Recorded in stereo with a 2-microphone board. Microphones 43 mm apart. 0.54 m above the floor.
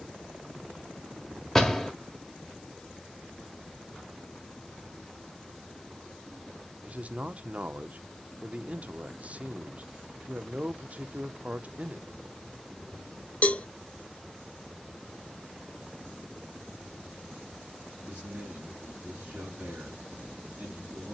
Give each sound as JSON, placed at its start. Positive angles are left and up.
{"t": 1.6, "sound": "a door slam", "side_deg": 10, "distance_m": 1.8}
{"t": 6.8, "sound": "a man speaking", "side_deg": -35, "distance_m": 0.8}
{"t": 13.4, "sound": "a cowbell", "side_deg": 35, "distance_m": 0.9}
{"t": 18.1, "sound": "a man speaking", "side_deg": -30, "distance_m": 7.0}